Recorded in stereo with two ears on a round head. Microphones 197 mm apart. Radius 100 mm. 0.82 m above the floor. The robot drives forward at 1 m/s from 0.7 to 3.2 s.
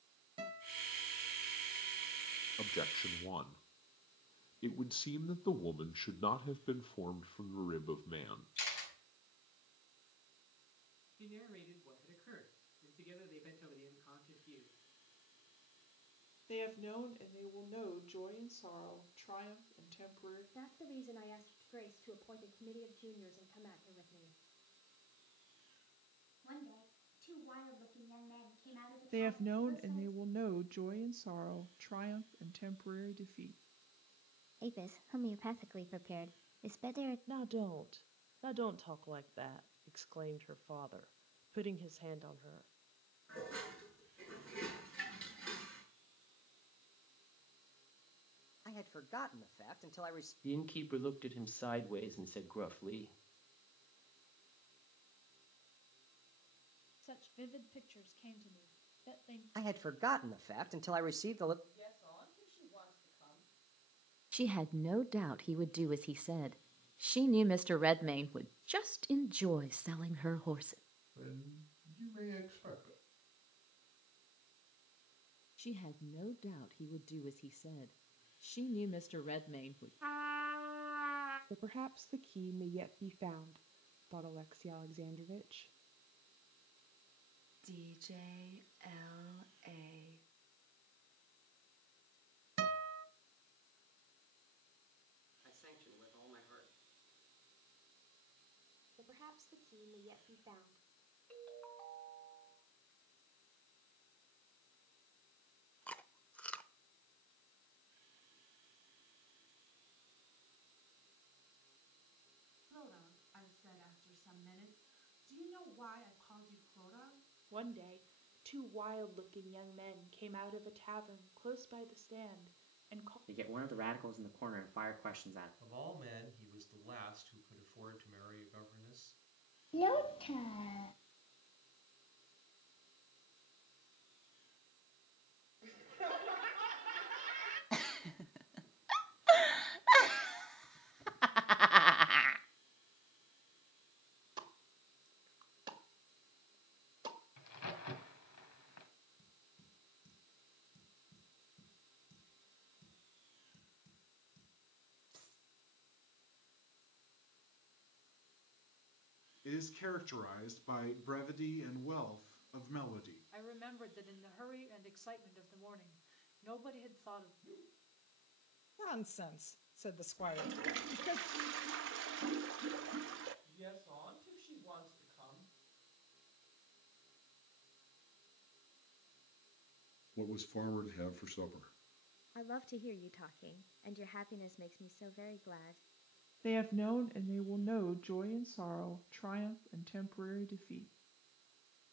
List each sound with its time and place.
0.4 s a guitar: 25° right (ahead or behind), 4 m
2.6 s a man speaking: 15° left (ahead or behind), 0.9 m; by 8.5 s 25° left (ahead or behind), 0.7 m
8.6 s a camera shutter: 65° left (ahead or behind), 5.5 m
11.2 s a man speaking: 5° left (ahead or behind), 7 m
16.5 s a woman speaking: 30° left (ahead or behind), 2 m
20.5 s a woman speaking: 15° left (ahead or behind), 1.8 m
26.4 s a woman speaking: 40° left (ahead or behind), 5.5 m
29.1 s a woman speaking: 40° right (ahead or behind), 0.5 m
34.6 s a woman speaking: 10° right (ahead or behind), 0.6 m
37.3 s a woman speaking: 25° right (ahead or behind), 0.5 m
43.3 s dishes clattering: 5° left (ahead or behind), 8.5 m
48.6 s a man speaking: 15° left (ahead or behind), 0.9 m
50.4 s a woman speaking: 10° left (ahead or behind), 1.2 m
57.0 s a woman speaking: 30° left (ahead or behind), 1.3 m
59.5 s a man speaking: 15° right (ahead or behind), 0.8 m
61.6 s a woman speaking: 25° left (ahead or behind), 5 m
64.3 s a woman speaking: 5° right (ahead or behind), 0.6 m
71.2 s a man speaking: 35° right (ahead or behind), 4.5 m
75.6 s a woman speaking: 30° left (ahead or behind), 0.6 m
80.0 s a trumpet: 5° right (ahead or behind), 1.6 m
81.5 s a woman speaking: 25° right (ahead or behind), 0.5 m
87.6 s a woman speaking: 40° right (ahead or behind), 1.2 m
92.6 s a guitar: 65° right (ahead or behind), 1.7 m
95.4 s a man speaking: 5° left (ahead or behind), 8.5 m
99.0 s a woman speaking: 15° right (ahead or behind), 3 m
101.3 s a ringtone: 5° left (ahead or behind), 3.5 m
105.9 s chewing: 5° left (ahead or behind), 0.5 m
112.7 s a woman speaking: centre (ahead or behind), 8.5 m
117.5 s a woman speaking: 25° right (ahead or behind), 1.3 m
123.3 s a man speaking: 40° right (ahead or behind), 1.3 m
125.6 s a man speaking: 40° right (ahead or behind), 4 m
129.7 s a child speaking: 25° left (ahead or behind), 0.6 m
135.6 s laughter: 40° right (ahead or behind), 2.5 m
137.7 s a giggle: 5° left (ahead or behind), 0.6 m
144.4 s a pop: 20° right (ahead or behind), 1.6 m
147.4 s a crack: 75° left (ahead or behind), 2 m
149.2 s tapping: 60° left (ahead or behind), 7.5 m
155.1 s a dropped coin: 20° right (ahead or behind), 7 m
159.4 s a man speaking: 60° left (ahead or behind), 1.7 m
163.3 s a woman speaking: centre (ahead or behind), 2.5 m
167.4 s a whoosh: 5° left (ahead or behind), 8 m
168.8 s a woman speaking: 30° left (ahead or behind), 0.7 m
170.2 s a toilet flushing: 55° right (ahead or behind), 0.8 m
173.4 s a woman speaking: 20° right (ahead or behind), 6.5 m
180.2 s a man speaking: 45° left (ahead or behind), 1.4 m
182.3 s a woman speaking: 45° left (ahead or behind), 0.7 m
186.4 s a woman speaking: 5° left (ahead or behind), 1.0 m